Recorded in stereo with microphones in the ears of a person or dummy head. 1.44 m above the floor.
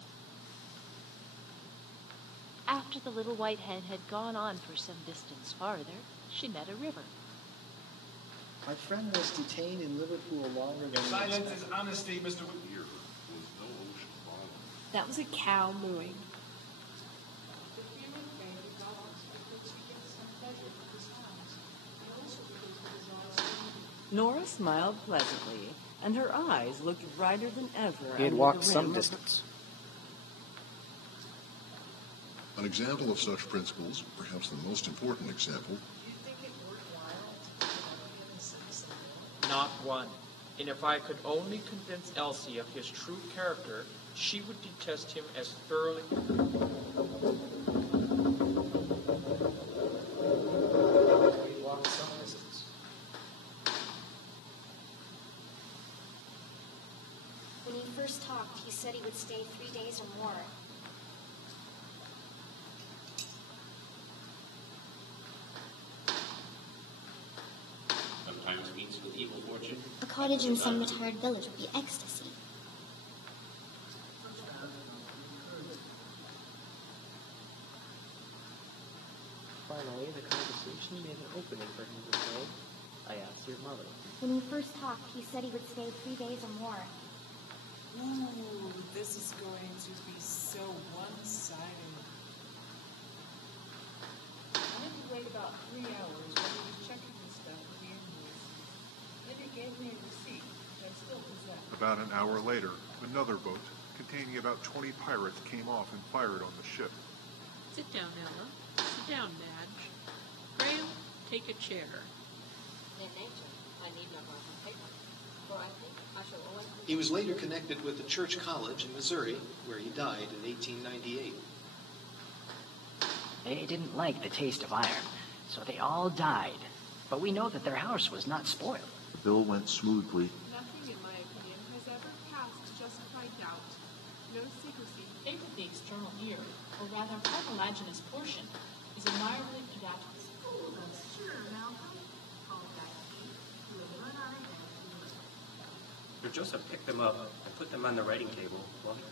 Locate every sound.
2.7 s a woman speaking: centre (ahead or behind), 0.8 m
8.7 s a man speaking: 50° right (ahead or behind), 2.0 m
10.9 s a man speaking: 5° left (ahead or behind), 9.5 m
12.6 s a man speaking: 60° left (ahead or behind), 3 m
14.9 s a woman speaking: 30° right (ahead or behind), 1.2 m
17.8 s a woman speaking: 60° right (ahead or behind), 4.5 m
24.1 s a woman speaking: 45° left (ahead or behind), 1.1 m
28.2 s a man speaking: 10° left (ahead or behind), 0.6 m
32.6 s a man speaking: 60° left (ahead or behind), 1.6 m
36.0 s a woman speaking: 80° right, 7.5 m
39.4 s a woman speaking: 10° right (ahead or behind), 2.5 m
46.1 s tapping: 70° left (ahead or behind), 3 m
51.4 s a man speaking: 25° right (ahead or behind), 7.5 m
57.6 s a woman speaking: 45° left (ahead or behind), 4 m
62.8 s dishes clattering: 55° right (ahead or behind), 8 m
68.3 s a man speaking: 45° right (ahead or behind), 9 m
70.0 s a woman speaking: 20° left (ahead or behind), 2.5 m
74.2 s a man speaking: 75° right (ahead or behind), 8 m
79.7 s a man speaking: 15° right (ahead or behind), 1.7 m
84.2 s a woman speaking: 10° left (ahead or behind), 1.9 m
87.9 s a woman speaking: 50° left (ahead or behind), 3.5 m
94.7 s a woman speaking: 35° left (ahead or behind), 5.5 m
101.7 s a man speaking: 55° right (ahead or behind), 1.1 m
107.7 s a woman speaking: 65° right (ahead or behind), 0.9 m
113.0 s a woman speaking: 25° left (ahead or behind), 5 m
116.9 s a man speaking: 5° right (ahead or behind), 4 m
123.4 s a man speaking: centre (ahead or behind), 1.3 m
129.1 s a man speaking: 80° left, 0.8 m
130.4 s a woman speaking: 85° left, 3 m
135.2 s a woman speaking: 30° left (ahead or behind), 5 m
140.2 s a woman speaking: 65° right (ahead or behind), 6.5 m
146.2 s a man speaking: 80° left, 3.5 m